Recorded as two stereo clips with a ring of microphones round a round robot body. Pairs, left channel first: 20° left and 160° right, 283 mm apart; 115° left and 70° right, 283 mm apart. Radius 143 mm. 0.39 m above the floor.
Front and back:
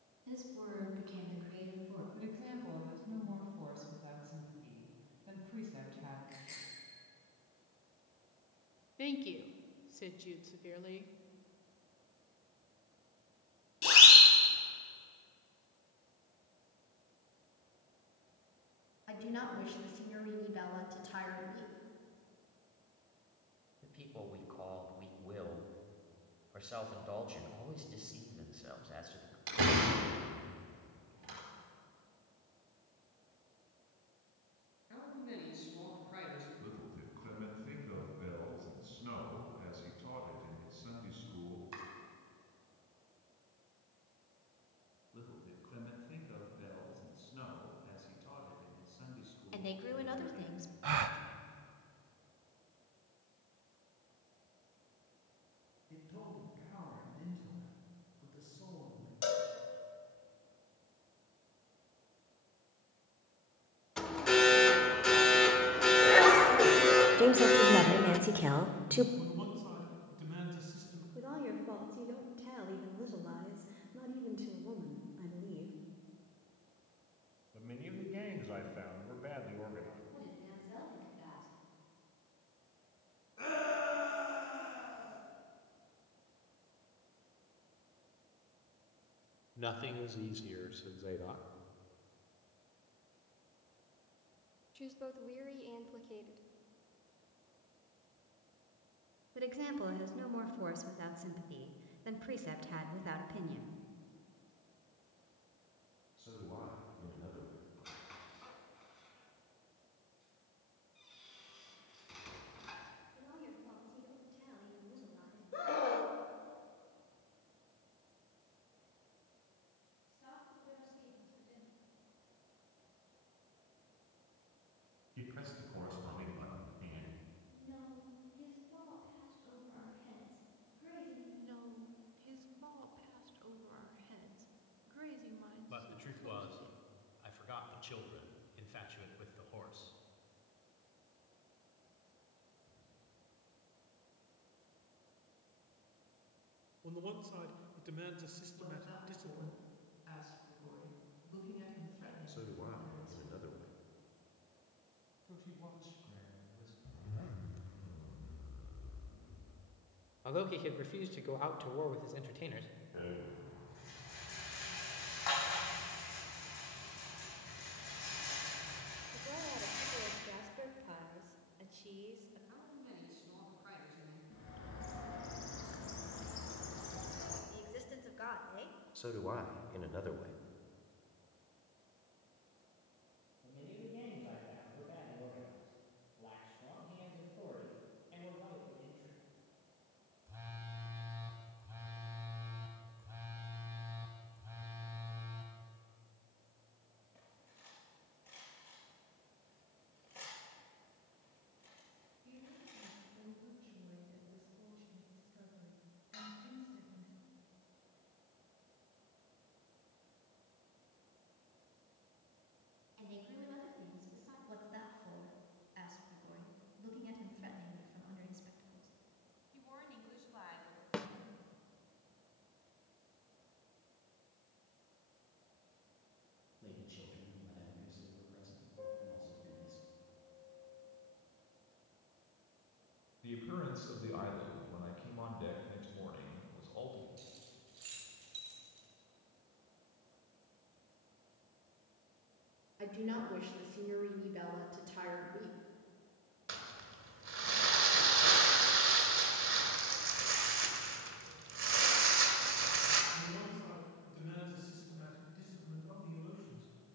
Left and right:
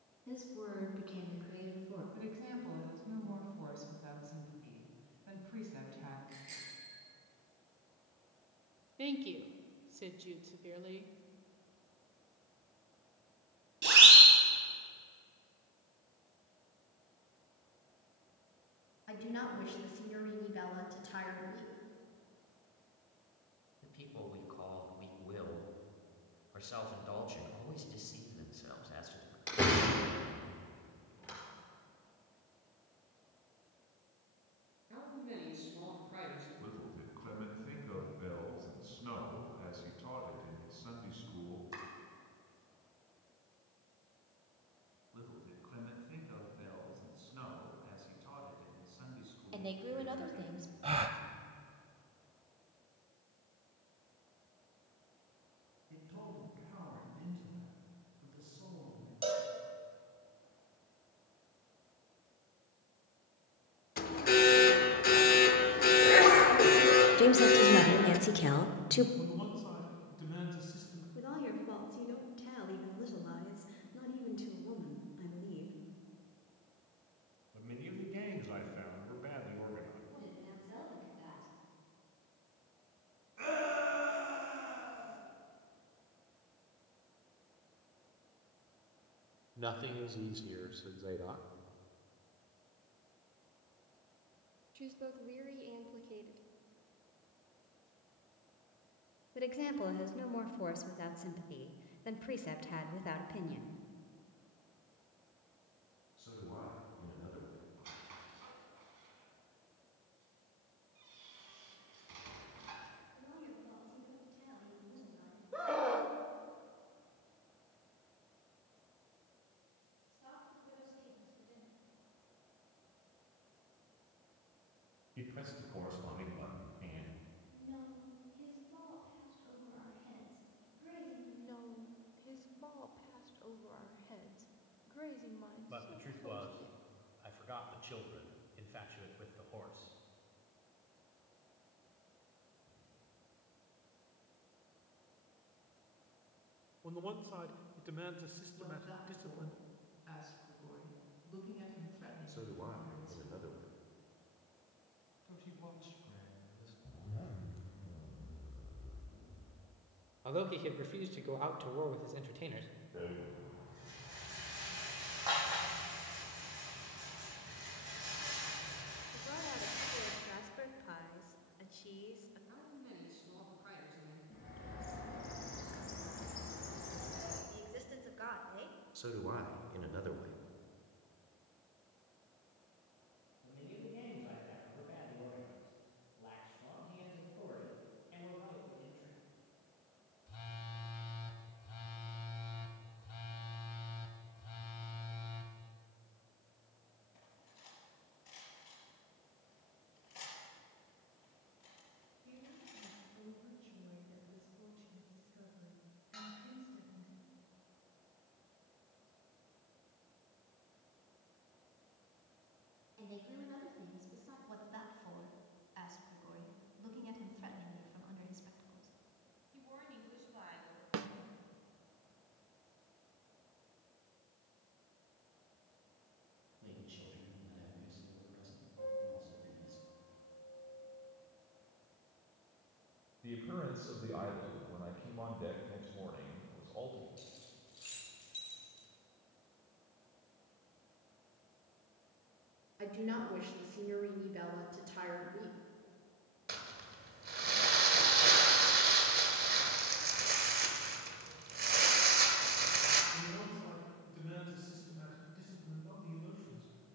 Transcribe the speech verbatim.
His word became the creative force. An example of there's no more force without sympathy than precept has. Thank you, said Jude severely. I do not wish the Signorini Bella to tire of me. The people we call weak-willed or self-indulgent always deceive themselves as to the How many small proprietors... Little did Clement think of bells and snow as he taught it in his Sunday school. Little did Clement think of bells and snow as he taught it in his Sunday school. And they grew in other things. It told of power and intellect, of the soul and the... James left his mother, Nancy Kell, to... On the one side, demands a system... With all your faults, you don't tell even little lies. Not even to a woman, I believe. But many of the games I found were badly organized. What did Mademoiselle think of that? Nothing is easier, said Zadok. She's both weary and placated. But example has no more force without sympathy than precept had without opinion. So do I, in another way. With all your faults, you couldn't tell even a woman, I believe. Stop with Widow Stevens for dinner. He pressed the corresponding button and... No, his ball passed over our heads, grazing my... No, his ball passed over our heads, grazing mine. But so the truth was, I forgot the children, infatuate with the horse. On the one side, it demands a systematic discipline. Asked the boy, looking at him threateningly. So do I, in another way. Thought he watched for him and listened. Although he had refused to go out to war with his entertainers, he brought out a couple of Strasbourg pies, a cheese, a... How many small proprietors in man... The existence of God, eh? So do I, in another way. But many of the games I found were badly organized, lacked strong hands of authority, and were rife with intrigue. Felix was overjoyed at this fortunate discovery, and instantly... And they grew in other things besides... What's that for? Asked the boy, looking at him threateningly from under his spectacles. He wore an English flag over his shoulder. Play with children and have music for present, and also dance. The occurrence of the island when I came on deck next morning was altogether... I do not wish the Signorini Bella to tire of me. On the one side, it demands a systematic discipline of the emotions.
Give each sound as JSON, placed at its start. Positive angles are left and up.
{"t": 0.3, "sound": "a woman speaking", "azimuth_deg": -165, "distance_m": 3.5}
{"t": 2.1, "sound": "a woman speaking", "azimuth_deg": -90, "distance_m": 3.0}
{"t": 6.3, "sound": "a bicycle bell", "azimuth_deg": -40, "distance_m": 6.5}
{"t": 9.0, "sound": "a woman speaking", "azimuth_deg": -20, "distance_m": 0.9}
{"t": 13.8, "sound": "a siren", "azimuth_deg": -15, "distance_m": 3.5}
{"t": 19.1, "sound": "a woman speaking", "azimuth_deg": 65, "distance_m": 3.0}
{"t": 23.8, "sound": "a man speaking", "azimuth_deg": 115, "distance_m": 2.5}
{"t": 29.5, "sound": "a door slam", "azimuth_deg": -165, "distance_m": 4.5}
{"t": 34.9, "sound": "a man speaking", "azimuth_deg": 0, "distance_m": 6.0}
{"t": 36.6, "sound": "a man speaking", "azimuth_deg": -105, "distance_m": 3.5}
{"t": 41.7, "sound": "chopping", "azimuth_deg": -145, "distance_m": 3.5}
{"t": 45.1, "sound": "a man speaking", "azimuth_deg": -45, "distance_m": 3.5}
{"t": 49.5, "sound": "a woman speaking", "azimuth_deg": 5, "distance_m": 1.5}
{"t": 50.8, "sound": "a gasp", "azimuth_deg": -140, "distance_m": 0.8}
{"t": 55.9, "sound": "a man speaking", "azimuth_deg": -40, "distance_m": 6.0}
{"t": 59.2, "sound": "a cowbell", "azimuth_deg": 0, "distance_m": 2.5}
{"t": 64.0, "sound": "an alarm", "azimuth_deg": 110, "distance_m": 0.8}
{"t": 67.2, "sound": "a woman speaking", "azimuth_deg": 125, "distance_m": 1.0}
{"t": 69.2, "sound": "a man speaking", "azimuth_deg": -170, "distance_m": 3.5}
{"t": 71.2, "sound": "a woman speaking", "azimuth_deg": 125, "distance_m": 1.4}
{"t": 77.5, "sound": "a man speaking", "azimuth_deg": -75, "distance_m": 2.0}
{"t": 80.1, "sound": "a woman speaking", "azimuth_deg": -20, "distance_m": 7.5}
{"t": 83.4, "sound": "a shout", "azimuth_deg": -50, "distance_m": 5.0}
{"t": 89.6, "sound": "a man speaking", "azimuth_deg": -15, "distance_m": 1.1}
{"t": 94.8, "sound": "a woman speaking", "azimuth_deg": -70, "distance_m": 0.9}
{"t": 99.3, "sound": "a woman speaking", "azimuth_deg": 165, "distance_m": 1.1}
{"t": 106.2, "sound": "a man speaking", "azimuth_deg": 95, "distance_m": 3.0}
{"t": 107.8, "sound": "a squeak", "azimuth_deg": -70, "distance_m": 2.0}
{"t": 113.2, "sound": "a woman speaking", "azimuth_deg": -65, "distance_m": 7.0}
{"t": 115.5, "sound": "a scream", "azimuth_deg": 15, "distance_m": 1.3}
{"t": 120.1, "sound": "a woman speaking", "azimuth_deg": -35, "distance_m": 8.0}
{"t": 125.2, "sound": "a man speaking", "azimuth_deg": -130, "distance_m": 2.0}
{"t": 127.5, "sound": "a woman speaking", "azimuth_deg": -35, "distance_m": 6.5}
{"t": 131.3, "sound": "a woman speaking", "azimuth_deg": -175, "distance_m": 1.2}
{"t": 135.7, "sound": "a man speaking", "azimuth_deg": 15, "distance_m": 1.5}
{"t": 142.6, "sound": "whispering", "azimuth_deg": 30, "distance_m": 7.0}
{"t": 146.8, "sound": "a man speaking", "azimuth_deg": -145, "distance_m": 1.1}
{"t": 148.6, "sound": "a woman speaking", "azimuth_deg": 25, "distance_m": 6.0}
{"t": 152.3, "sound": "a man speaking", "azimuth_deg": 5, "distance_m": 1.7}
{"t": 155.2, "sound": "a man speaking", "azimuth_deg": 100, "distance_m": 3.0}
{"t": 156.8, "sound": "a zipper", "azimuth_deg": 40, "distance_m": 1.3}
{"t": 160.2, "sound": "a man speaking", "azimuth_deg": -20, "distance_m": 1.1}
{"t": 162.9, "sound": "a rattle", "azimuth_deg": 10, "distance_m": 8.0}
{"t": 169.1, "sound": "a woman speaking", "azimuth_deg": 145, "distance_m": 1.3}
{"t": 172.5, "sound": "a man speaking", "azimuth_deg": -115, "distance_m": 4.5}
{"t": 174.3, "sound": "a bird", "azimuth_deg": 50, "distance_m": 2.5}
{"t": 177.5, "sound": "a woman speaking", "azimuth_deg": -25, "distance_m": 1.4}
{"t": 178.9, "sound": "a man speaking", "azimuth_deg": -60, "distance_m": 1.4}
{"t": 183.4, "sound": "a man speaking", "azimuth_deg": 90, "distance_m": 3.0}
{"t": 190.3, "sound": "a phone buzzing", "azimuth_deg": 120, "distance_m": 1.7}
{"t": 197.2, "sound": "cutlery clinking", "azimuth_deg": 105, "distance_m": 4.5}
{"t": 202.2, "sound": "a woman speaking", "azimuth_deg": -105, "distance_m": 2.5}
{"t": 206.1, "sound": "dishes clattering", "azimuth_deg": 25, "distance_m": 5.0}
{"t": 213.0, "sound": "a woman speaking", "azimuth_deg": -145, "distance_m": 4.5}
{"t": 214.5, "sound": "a woman speaking", "azimuth_deg": -100, "distance_m": 2.5}
{"t": 219.5, "sound": "a woman speaking", "azimuth_deg": 0, "distance_m": 2.5}
{"t": 220.9, "sound": "a snare drum", "azimuth_deg": -65, "distance_m": 0.7}
{"t": 226.6, "sound": "a man speaking", "azimuth_deg": -55, "distance_m": 7.0}
{"t": 228.8, "sound": "a piano", "azimuth_deg": -45, "distance_m": 6.5}
{"t": 233.2, "sound": "a man speaking", "azimuth_deg": 10, "distance_m": 1.7}
{"t": 237.2, "sound": "keys jangling", "azimuth_deg": -175, "distance_m": 4.0}
{"t": 242.8, "sound": "a woman speaking", "azimuth_deg": -110, "distance_m": 1.7}
{"t": 246.5, "sound": "crumpling", "azimuth_deg": -120, "distance_m": 1.6}
{"t": 253.1, "sound": "a man speaking", "azimuth_deg": 20, "distance_m": 7.5}